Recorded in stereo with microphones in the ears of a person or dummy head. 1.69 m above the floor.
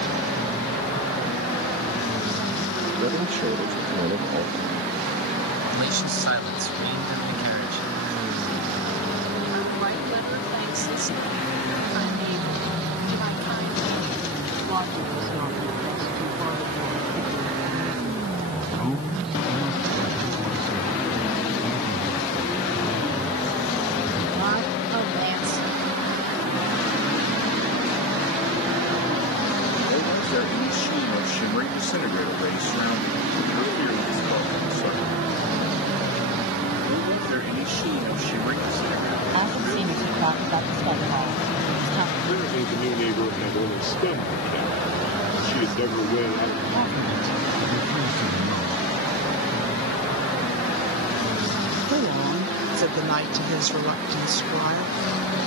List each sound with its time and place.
3.0 s a man speaking: 40° right (ahead or behind)
5.6 s a man speaking: 85° right
9.5 s a woman speaking: 70° right (ahead or behind)
14.7 s a woman speaking: 25° right (ahead or behind)
18.5 s a man speaking: centre (ahead or behind)
24.4 s a woman speaking: 55° right (ahead or behind)
29.9 s a man speaking: 65° left (ahead or behind)
36.8 s a man speaking: 80° right
39.3 s a woman speaking: 30° right (ahead or behind)
42.2 s a man speaking: 55° left (ahead or behind)
46.7 s a man speaking: 85° right
51.9 s a woman speaking: 70° right (ahead or behind)